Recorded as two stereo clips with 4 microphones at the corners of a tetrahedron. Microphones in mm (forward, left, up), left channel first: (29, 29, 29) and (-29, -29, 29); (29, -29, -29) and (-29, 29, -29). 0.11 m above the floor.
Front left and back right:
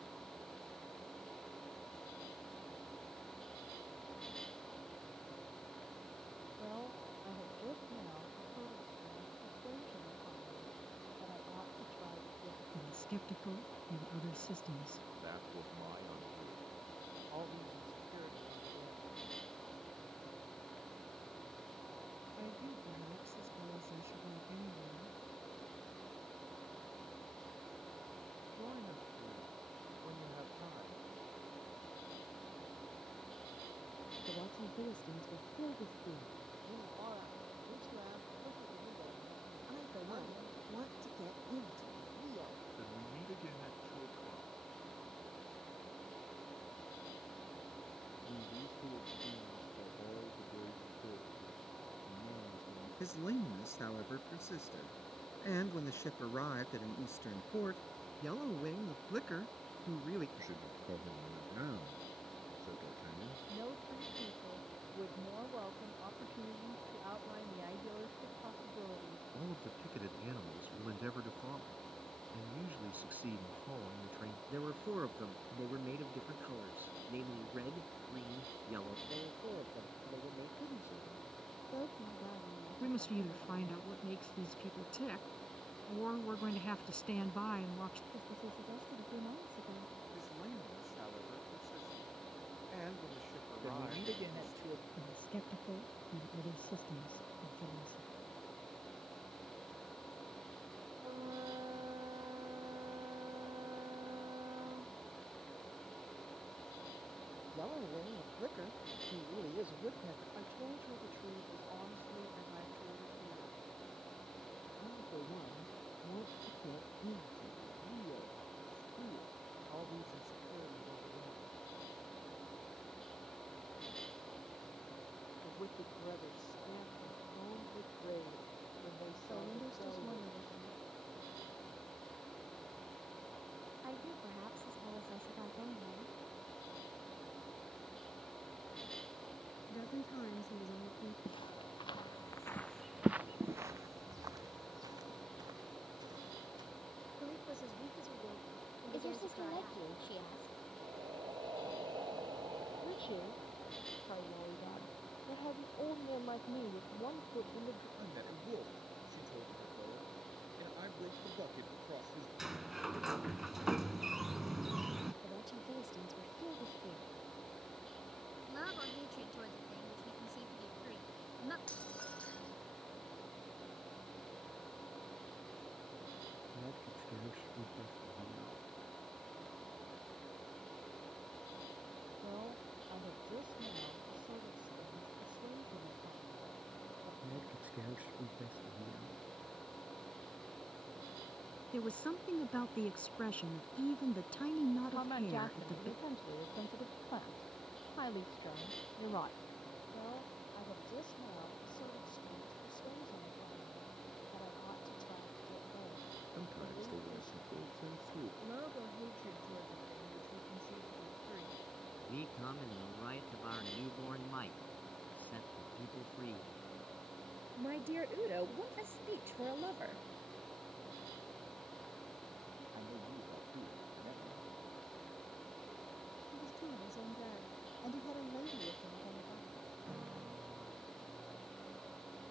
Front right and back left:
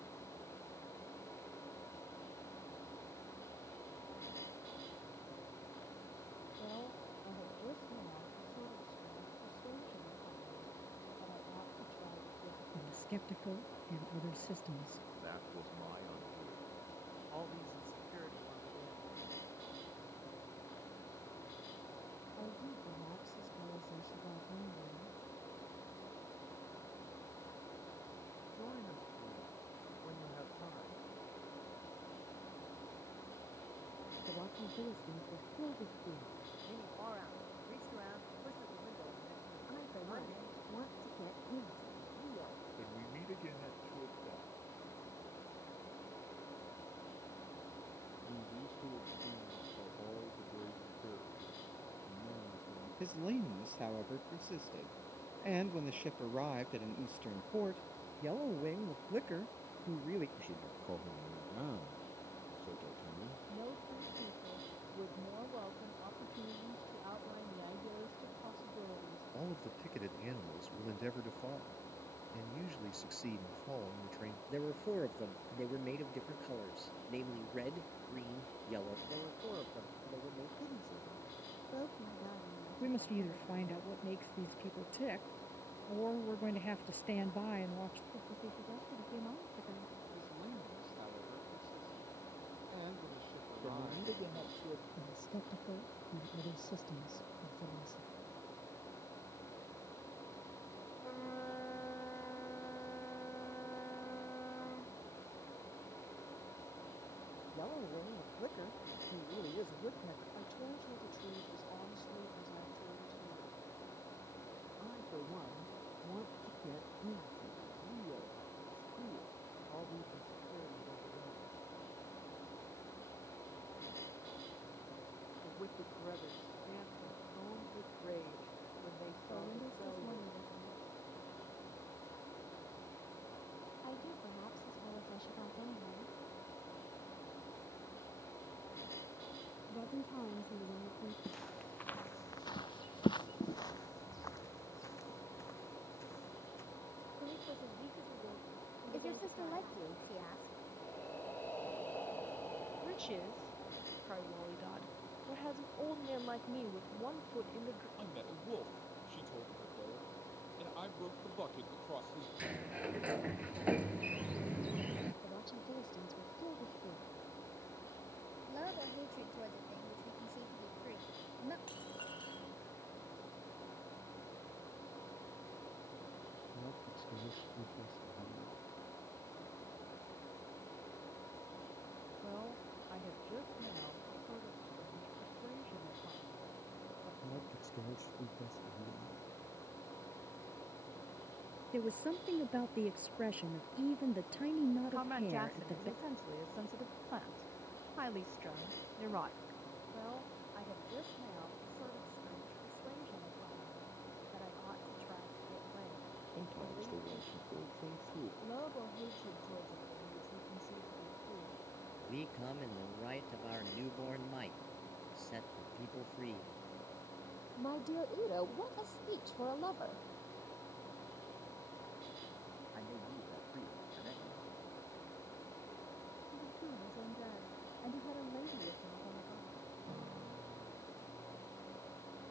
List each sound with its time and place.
6.6 s a woman speaking: 55° right
12.7 s a man speaking: 10° right
15.2 s a man speaking: straight behind
17.3 s a man speaking: 160° right
22.4 s a woman speaking: 85° right
28.5 s a man speaking: 90° right
34.3 s a woman speaking: 15° left
36.6 s a man speaking: 160° right
39.7 s a woman speaking: 85° right
42.8 s a man speaking: 20° right
48.1 s a man speaking: 25° left
53.0 s a man speaking: 75° left
58.2 s a man speaking: 125° left
60.4 s a man speaking: 170° right
63.5 s a woman speaking: 160° left
69.3 s a man speaking: 155° right
74.5 s a man speaking: 145° right
79.1 s a man speaking: 170° right
80.6 s a woman speaking: 10° right
82.8 s a woman speaking: 15° right
88.1 s a woman speaking: 160° right
90.1 s a man speaking: 135° left
93.6 s a man speaking: straight behind
95.0 s a man speaking: 30° right
101.0 s a flute: 105° right
107.5 s a man speaking: 60° right
110.3 s a woman speaking: 70° right
114.8 s a woman speaking: 70° left
119.7 s a man speaking: 90° right
125.4 s a woman speaking: 5° left
129.3 s a woman speaking: 50° right
133.8 s a woman speaking: 70° right
139.7 s a woman speaking: 20° left
141.2 s footsteps: 45° left; by 146.7 s 100° right
147.2 s a woman speaking: 145° left
148.9 s a woman speaking: 25° left
150.8 s breathing: 115° right
152.8 s a woman speaking: 55° left
158.0 s a man speaking: 130° right
162.4 s a sliding door: 150° left
165.2 s a woman speaking: 45° right
168.5 s a woman speaking: 135° left
171.7 s dishes clattering: 30° right
176.5 s a man speaking: 60° right
182.2 s a woman speaking: 160° right
187.2 s a man speaking: 70° right
191.7 s a woman speaking: 95° left
194.9 s a woman speaking: 75° left
199.9 s a woman speaking: 70° left
206.4 s a man speaking: 150° right
208.4 s a woman speaking: 85° right
212.0 s a man speaking: 30° left
217.6 s a woman speaking: 80° right
222.7 s a man speaking: 160° right
226.3 s a woman speaking: 5° right
229.8 s a guitar: 155° left